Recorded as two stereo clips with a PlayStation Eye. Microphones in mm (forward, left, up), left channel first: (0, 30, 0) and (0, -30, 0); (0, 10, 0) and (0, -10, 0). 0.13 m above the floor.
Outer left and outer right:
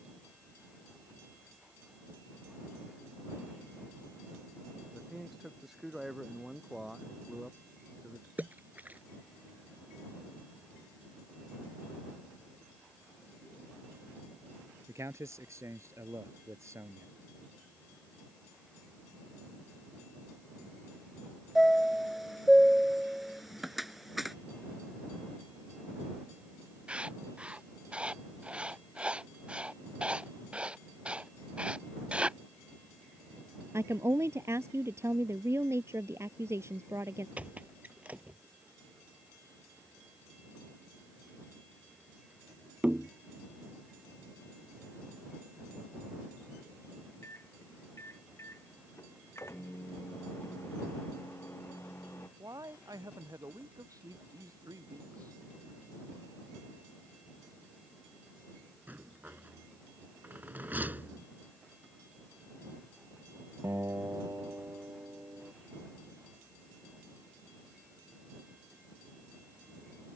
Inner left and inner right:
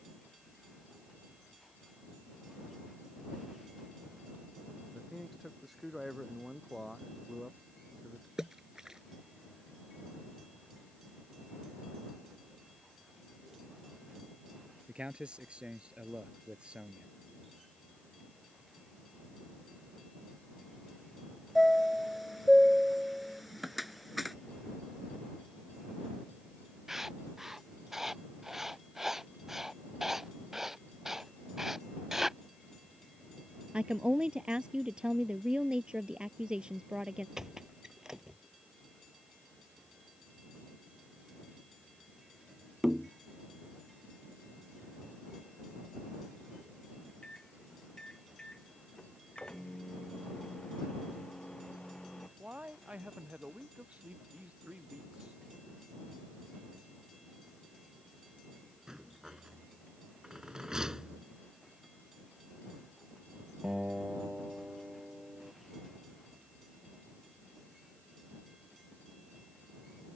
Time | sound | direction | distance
4.9 | a man speaking | 5° right (ahead or behind) | ?
8.4 | a splash | 30° right (ahead or behind) | ?
14.9 | a man speaking | 55° right (ahead or behind) | ?
21.6 | a chime | centre (ahead or behind) | ?
26.9 | writing | 20° right (ahead or behind) | ?
33.7 | a woman speaking | 50° right (ahead or behind) | ?
37.4 | a squeak | 25° right (ahead or behind) | ?
42.8 | knocking | 20° right (ahead or behind) | ?
47.2 | a microwave | 50° left (ahead or behind) | ?
52.4 | a man speaking | 80° right | ?
58.9 | a rattle | 30° right (ahead or behind) | ?
63.6 | a guitar | 55° right (ahead or behind) | ?